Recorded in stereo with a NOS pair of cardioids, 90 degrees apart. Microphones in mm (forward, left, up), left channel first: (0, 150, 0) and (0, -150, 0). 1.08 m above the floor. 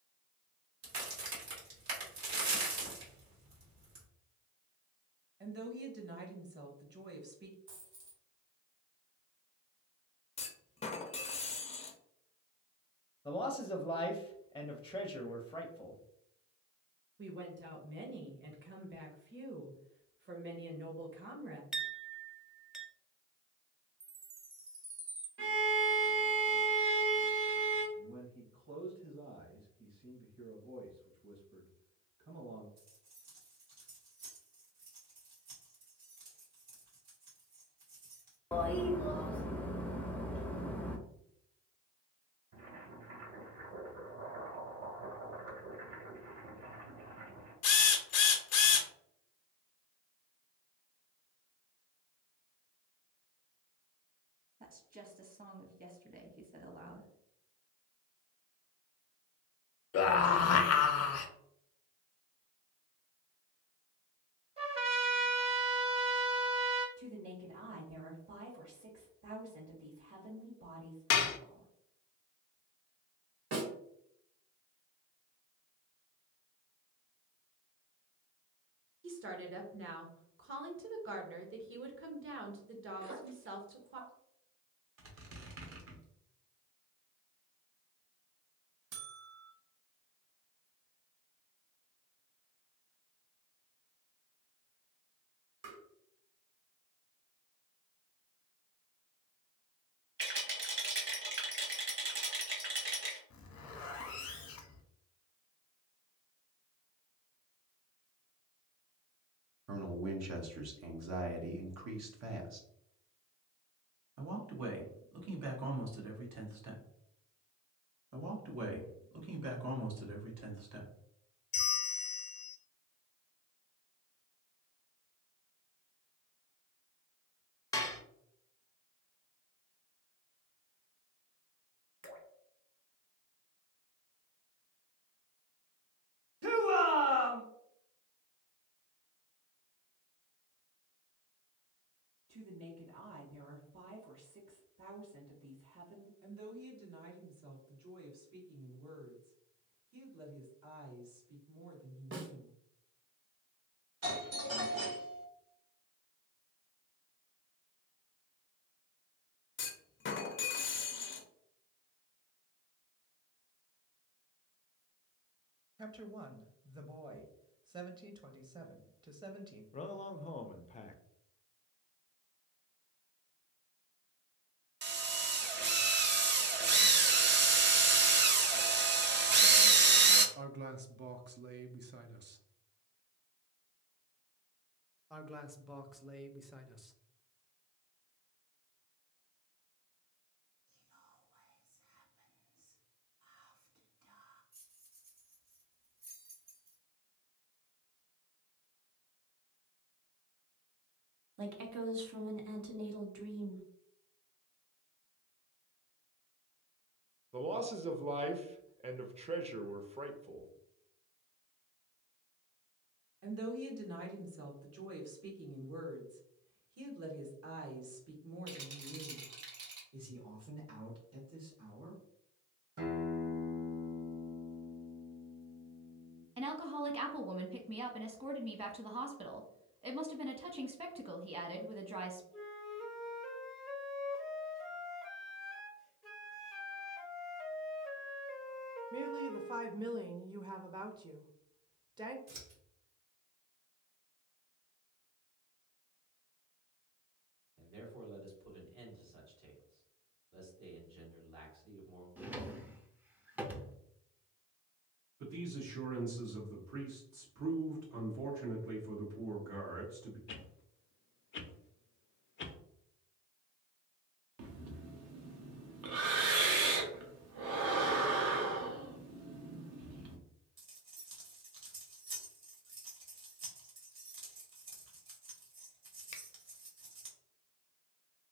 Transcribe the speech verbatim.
And though he had denied himself the joy of speaking, the losses of life and of treasure were frightful. We went out many and come back few, for many a noble comrade. When he closed his eyes, he seemed to hear a voice which whispered, "Come along." That's just a song of yesterday, he said aloud. Ah! To the naked eye, there are five or six thousand of these heavenly bodies visible. He started up now, calling to the gardener that he would come down to the dogs himself to quiet. Colonel Winchester's anxiety increased fast. I walked away, looking back almost at every tenth step. I walked away, looking back almost at every tenth step. To the naked eye, there are five or six thousand of these heaven. And though he had denied himself the joy of speaking in words, he had let his eyes speak more than he knew. Chapter one, The Boy, seventeen twenty-seven to seventeen. Run along home and pack. Our glass box lay beside us. Our glass box lay beside us. It always happens after dark. Like echoes from an antenatal dream. The losses of life and of treasure were frightful. And though he had denied himself the joy of speaking in words, he had let his eyes speak more than he knew. Is he often out at this hour? An alcoholic apple woman picked me up and escorted me back to the hospital. It must have been a touching spectacle, he added, with a dry sp- Merely the five million you have about you. Dank. And therefore let us put an end to such tales, lest they engender laxity of moral. But these assurances of the priests proved, unfortunately for the poor guards, to be...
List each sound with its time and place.
0.8 s a crack: 65° right, 1.7 m
5.4 s a woman speaking: 35° right, 1.2 m
7.7 s a dropped coin: 45° right, 1.9 m
10.4 s a clunk: 20° left, 0.6 m
13.2 s a man speaking: 10° left, 0.7 m
17.2 s a woman speaking: 40° right, 1.2 m
21.7 s a clink: straight ahead, 0.6 m
24.0 s a chime: 45° right, 1.1 m
25.4 s a violin: 45° right, 1.3 m
28.0 s a man speaking: 40° right, 1.4 m
32.8 s keys jangling: 65° right, 1.8 m
38.5 s a toilet flushing: 5° left, 0.6 m
42.5 s boiling: 55° right, 2.0 m
47.6 s a drill: 55° left, 0.7 m
54.6 s a woman speaking: 30° right, 1.1 m
59.9 s a scream: 60° left, 0.7 m
64.6 s a trumpet: 20° right, 0.9 m
67.0 s a woman speaking: 55° right, 1.7 m
71.1 s dishes clattering: 60° left, 0.5 m
73.5 s a snare drum: 65° right, 2.0 m
79.0 s a woman speaking: 45° right, 1.1 m
83.0 s a splash: 65° right, 2.0 m
85.0 s a squeak: 50° right, 1.2 m
88.9 s a buzzer: 60° right, 0.9 m
95.6 s tapping: 55° right, 1.8 m
100.2 s a rattle: 40° right, 1.5 m
103.3 s a zipper: 70° left, 1.0 m
109.7 s a man speaking: 60° right, 0.9 m
114.2 s a man speaking: 70° right, 1.3 m
118.1 s a man speaking: 55° right, 1.7 m
121.5 s a bell: 65° left, 0.5 m
127.7 s dishes clattering: 10° left, 0.6 m
132.0 s dripping: 25° right, 1.2 m
136.4 s a shout: 60° right, 1.7 m
142.3 s a woman speaking: 50° right, 1.6 m
146.2 s a woman speaking: 70° right, 1.8 m
152.1 s a snare drum: 40° right, 1.2 m
154.0 s a doorbell: 60° right, 1.8 m
159.6 s a clunk: 40° left, 0.6 m
165.8 s a woman speaking: 15° right, 0.8 m
169.7 s a man speaking: 25° left, 0.5 m
174.8 s a drill: 35° right, 0.6 m
180.3 s a man speaking: 35° right, 0.5 m
185.1 s a man speaking: straight ahead, 0.6 m
190.7 s whispering: 70° right, 1.7 m
194.5 s keys jangling: 45° right, 1.8 m
201.4 s a woman speaking: 70° right, 1.1 m
207.3 s a man speaking: 20° right, 0.7 m
213.2 s a woman speaking: 55° right, 1.3 m
218.5 s a rattle: 50° right, 1.3 m
219.9 s a man speaking: 55° right, 1.5 m
222.8 s a guitar: 35° right, 1.2 m
226.4 s a woman speaking: 20° right, 1.0 m
232.3 s a flute: straight ahead, 0.6 m
238.9 s a woman speaking: 15° right, 0.7 m
242.3 s scissors: 65° right, 1.8 m
247.6 s a man speaking: 65° right, 1.8 m
252.2 s a drawer: 5° right, 0.5 m
255.2 s a man speaking: 65° right, 1.4 m
260.3 s a whoosh: 45° left, 0.5 m
264.4 s breathing: 60° right, 1.0 m
270.6 s keys jangling: 45° right, 1.3 m
276.1 s a finger snap: 25° left, 0.6 m